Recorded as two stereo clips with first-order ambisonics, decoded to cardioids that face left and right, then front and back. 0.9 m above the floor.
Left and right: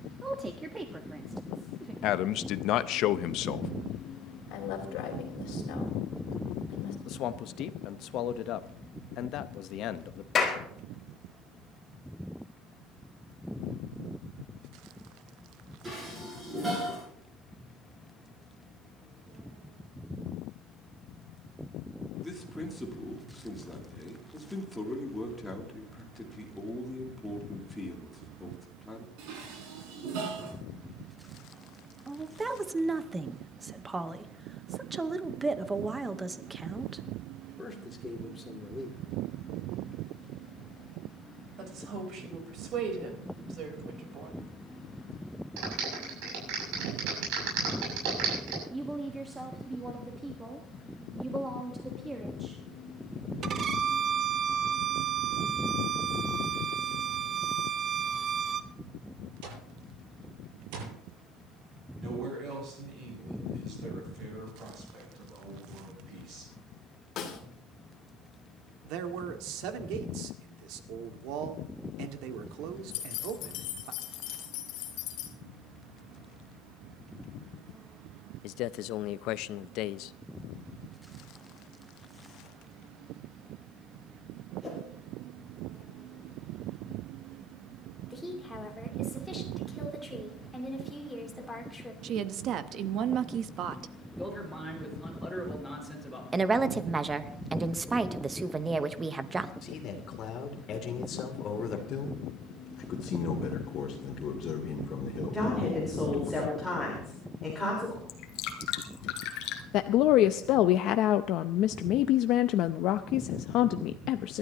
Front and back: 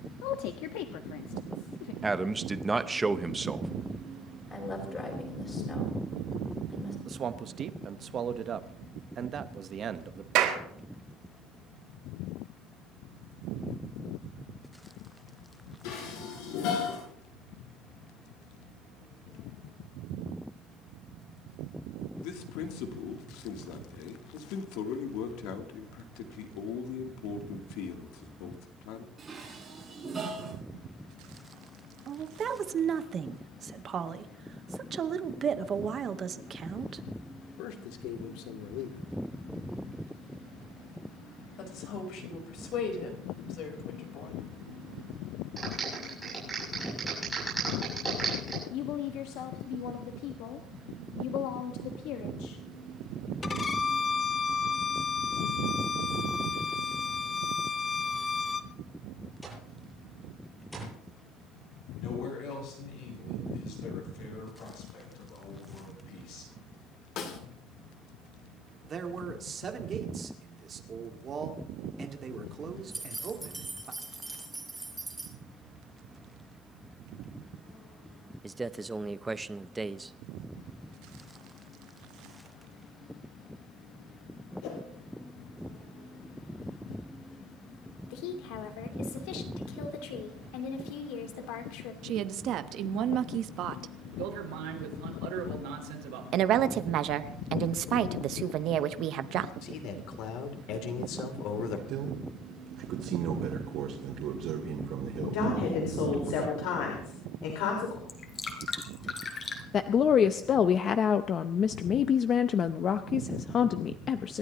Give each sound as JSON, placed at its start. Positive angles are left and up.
{"t": 0.2, "sound": "a woman speaking", "azimuth_deg": -10, "distance_m": 1.1}
{"t": 2.0, "sound": "a man speaking", "azimuth_deg": 105, "distance_m": 0.7}
{"t": 4.5, "sound": "a woman speaking", "azimuth_deg": 70, "distance_m": 3.5}
{"t": 7.0, "sound": "a man speaking", "azimuth_deg": 125, "distance_m": 0.9}
{"t": 10.3, "sound": "a clap", "azimuth_deg": 155, "distance_m": 3.5}
{"t": 15.8, "sound": "dishes clattering", "azimuth_deg": -10, "distance_m": 7.5}
{"t": 22.2, "sound": "a man speaking", "azimuth_deg": 5, "distance_m": 2.5}
{"t": 29.2, "sound": "dishes clattering", "azimuth_deg": -105, "distance_m": 6.5}
{"t": 32.1, "sound": "a woman speaking", "azimuth_deg": -155, "distance_m": 0.8}
{"t": 37.6, "sound": "a man speaking", "azimuth_deg": 15, "distance_m": 2.5}
{"t": 41.6, "sound": "a woman speaking", "azimuth_deg": -40, "distance_m": 3.5}
{"t": 45.6, "sound": "a clap", "azimuth_deg": -100, "distance_m": 6.5}
{"t": 48.7, "sound": "a woman speaking", "azimuth_deg": -10, "distance_m": 1.3}
{"t": 53.4, "sound": "a violin", "azimuth_deg": -55, "distance_m": 0.6}
{"t": 59.4, "sound": "an alarm clock", "azimuth_deg": -85, "distance_m": 9.5}
{"t": 61.9, "sound": "a man speaking", "azimuth_deg": -35, "distance_m": 8.0}
{"t": 67.2, "sound": "a snare drum", "azimuth_deg": 40, "distance_m": 3.0}
{"t": 68.8, "sound": "a man speaking", "azimuth_deg": -115, "distance_m": 1.8}
{"t": 72.9, "sound": "keys jangling", "azimuth_deg": 100, "distance_m": 2.0}
{"t": 78.4, "sound": "a man speaking", "azimuth_deg": 100, "distance_m": 0.5}
{"t": 84.6, "sound": "a whoosh", "azimuth_deg": 5, "distance_m": 4.5}
{"t": 88.1, "sound": "a woman speaking", "azimuth_deg": 5, "distance_m": 2.5}
{"t": 92.0, "sound": "a woman speaking", "azimuth_deg": -135, "distance_m": 0.9}
{"t": 94.2, "sound": "a man speaking", "azimuth_deg": -175, "distance_m": 5.0}
{"t": 96.3, "sound": "a woman speaking", "azimuth_deg": -160, "distance_m": 0.8}
{"t": 99.6, "sound": "a man speaking", "azimuth_deg": 35, "distance_m": 2.5}
{"t": 101.9, "sound": "a man speaking", "azimuth_deg": 145, "distance_m": 2.5}
{"t": 105.3, "sound": "a woman speaking", "azimuth_deg": 5, "distance_m": 4.0}
{"t": 108.1, "sound": "dripping", "azimuth_deg": 65, "distance_m": 2.0}
{"t": 109.7, "sound": "a woman speaking", "azimuth_deg": 60, "distance_m": 0.5}